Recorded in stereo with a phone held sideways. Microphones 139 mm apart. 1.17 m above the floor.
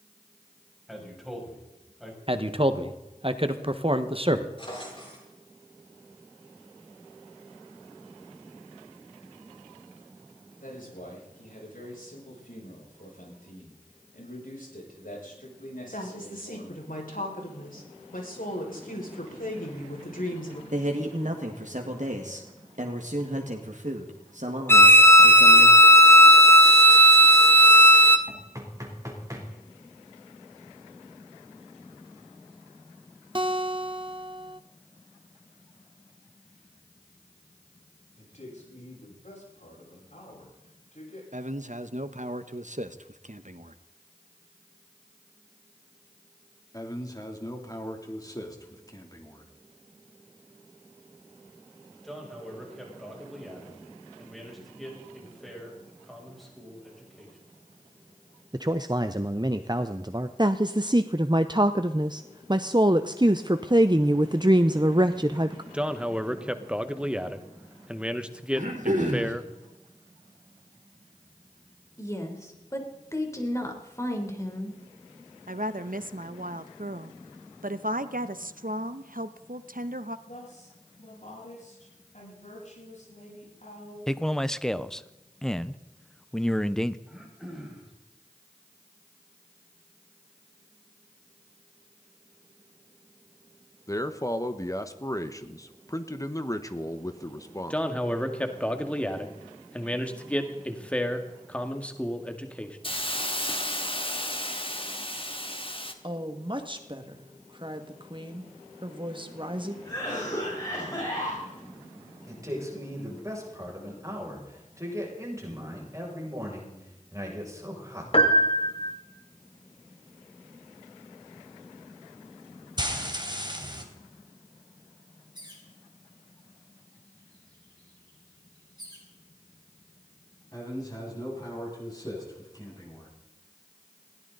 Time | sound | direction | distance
0.9 | a man speaking | centre (ahead or behind) | 6.5 m
2.3 | a man speaking | 40° right (ahead or behind) | 1.4 m
4.6 | a drawer | 40° left (ahead or behind) | 9 m
10.6 | a man speaking | 80° left | 7.5 m
15.9 | a woman speaking | 85° left | 5.5 m
20.7 | a man speaking | 60° right (ahead or behind) | 1.8 m
24.7 | a violin | 20° left (ahead or behind) | 1.7 m
28.3 | knocking | 25° right (ahead or behind) | 3.5 m
33.4 | a guitar | 35° right (ahead or behind) | 0.9 m
38.2 | a man speaking | 60° left (ahead or behind) | 9.5 m
41.3 | a man speaking | 60° right (ahead or behind) | 1.2 m
46.7 | a man speaking | 25° left (ahead or behind) | 3 m
52.0 | a man speaking | centre (ahead or behind) | 7 m
58.5 | a man speaking | 30° right (ahead or behind) | 0.7 m
60.4 | a woman speaking | 35° right (ahead or behind) | 0.7 m
65.7 | a man speaking | 10° right (ahead or behind) | 1.3 m
68.5 | throat clearing | 65° right (ahead or behind) | 3.5 m
72.0 | a woman speaking | 20° left (ahead or behind) | 3.5 m
75.5 | a woman speaking | 90° right | 0.9 m
80.3 | a woman speaking | 60° left (ahead or behind) | 9.5 m
84.1 | a man speaking | 5° left (ahead or behind) | 0.7 m
87.1 | throat clearing | 5° right (ahead or behind) | 6 m
93.9 | a man speaking | 25° left (ahead or behind) | 1.2 m
97.7 | a man speaking | 10° left (ahead or behind) | 2.0 m
102.8 | a hiss | 40° left (ahead or behind) | 1.7 m
106.0 | a woman speaking | 35° right (ahead or behind) | 2 m
109.8 | a cough | 30° left (ahead or behind) | 5 m
112.3 | a man speaking | 25° right (ahead or behind) | 6.5 m
118.1 | a piano | 40° left (ahead or behind) | 2 m
122.8 | frying | 30° right (ahead or behind) | 2.5 m
125.3 | a bird | 30° right (ahead or behind) | 6.5 m
130.5 | a man speaking | 30° left (ahead or behind) | 7 m